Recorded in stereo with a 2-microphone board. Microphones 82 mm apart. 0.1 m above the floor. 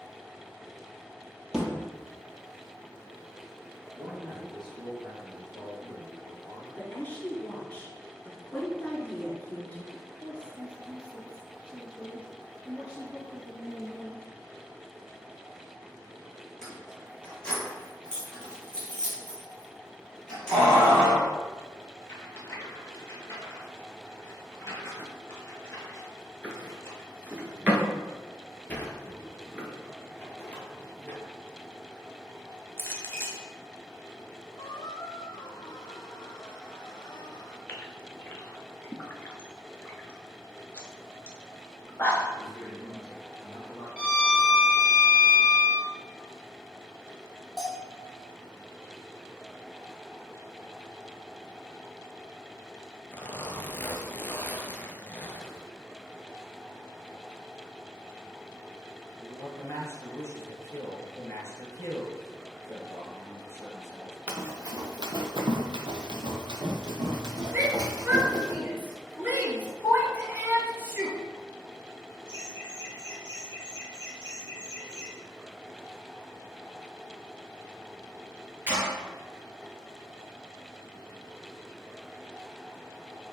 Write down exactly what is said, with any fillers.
One night, the school found a tall tree. But as she watched, a quaint idea came to her. Yes, that's useless, she agreed. And what she did with the name. What the master wishes to kill, the master kills, said Bob in the sunset. Please, point and shoot!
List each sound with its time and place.
1.5 s a thud: 10° right (ahead or behind), 1.2 m
3.9 s a man speaking: 45° right (ahead or behind), 1.8 m
6.8 s a woman speaking: 20° left (ahead or behind), 1.2 m
9.9 s a woman speaking: 15° right (ahead or behind), 1.5 m
16.6 s keys jangling: 10° left (ahead or behind), 1.9 m
22.1 s a rattle: 30° left (ahead or behind), 1.5 m
26.4 s a drawer: 20° right (ahead or behind), 0.8 m
28.7 s a sliding door: 20° left (ahead or behind), 0.8 m
32.8 s a clink: 30° left (ahead or behind), 0.7 m
34.6 s a squeak: 65° left (ahead or behind), 0.8 m
37.7 s a gasp: 25° left (ahead or behind), 0.7 m
42.4 s a man speaking: 5° left (ahead or behind), 1.4 m
44.0 s a violin: 10° right (ahead or behind), 0.6 m
47.6 s a bell: 5° right (ahead or behind), 1.3 m
53.1 s a zipper: 25° left (ahead or behind), 0.5 m
59.2 s a man speaking: 35° left (ahead or behind), 1.4 m
64.3 s running footsteps: 30° right (ahead or behind), 0.8 m; by 68.5 s 50° right (ahead or behind), 1.9 m
67.5 s a shout: 25° right (ahead or behind), 1.4 m
72.3 s laughter: 20° left (ahead or behind), 1.4 m
78.7 s a clap: 25° right (ahead or behind), 1.7 m